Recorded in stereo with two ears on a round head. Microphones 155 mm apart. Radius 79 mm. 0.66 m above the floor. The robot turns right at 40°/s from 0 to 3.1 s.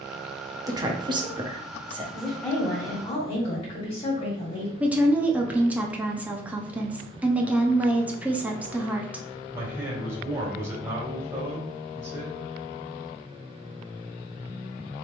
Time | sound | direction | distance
0.7 | a woman speaking | 20° right (ahead or behind) | 0.7 m
2.1 | a woman speaking | 5° right | 1.3 m
4.8 | a woman speaking | 10° right (ahead or behind) | 0.6 m
9.5 | a man speaking | 15° right (ahead or behind) | 1.8 m